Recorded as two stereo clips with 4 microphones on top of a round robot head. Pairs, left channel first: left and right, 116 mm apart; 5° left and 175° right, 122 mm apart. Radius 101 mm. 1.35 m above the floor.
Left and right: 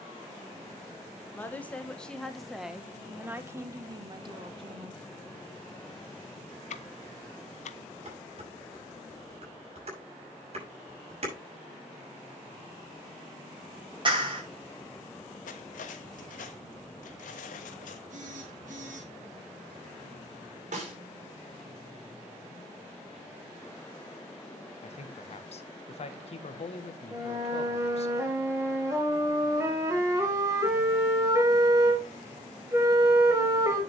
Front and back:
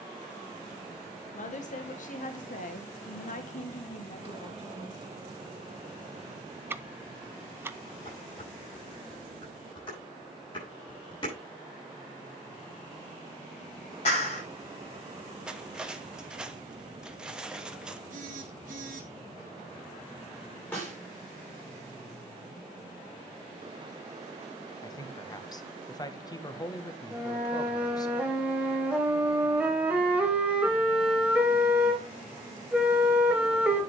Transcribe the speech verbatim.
Mother said what she had to say, and I came home, that was all, Jane. I think perhaps if I could keep her wholly with me for a program or so.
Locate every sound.
1.3 s a woman speaking: 15° left, 2.0 m; by 5.0 s 55° right, 1.6 m
6.7 s ticking: 110° left, 0.8 m
8.1 s dishes clattering: 60° right, 6 m
14.1 s a clap: 45° right, 6 m
15.5 s cutlery clinking: 100° left, 1.0 m
18.1 s a phone buzzing: 135° right, 1.2 m
20.7 s a snare drum: 75° right, 4.5 m
24.8 s a man speaking: 60° left, 1.5 m
27.1 s a flute: 110° right, 1.1 m